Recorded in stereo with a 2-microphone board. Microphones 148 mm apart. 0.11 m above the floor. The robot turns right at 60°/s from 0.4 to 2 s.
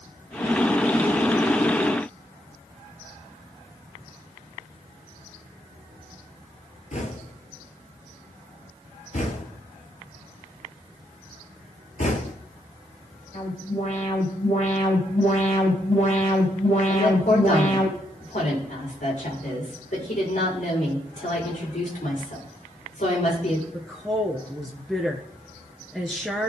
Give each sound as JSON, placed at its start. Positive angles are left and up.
{"t": 6.9, "sound": "knocking", "side_deg": 55, "distance_m": 2.0}
{"t": 13.3, "sound": "an alarm", "side_deg": 50, "distance_m": 5.5}
{"t": 16.9, "sound": "a woman speaking", "side_deg": 60, "distance_m": 7.0}
{"t": 23.7, "sound": "a woman speaking", "side_deg": 0, "distance_m": 1.4}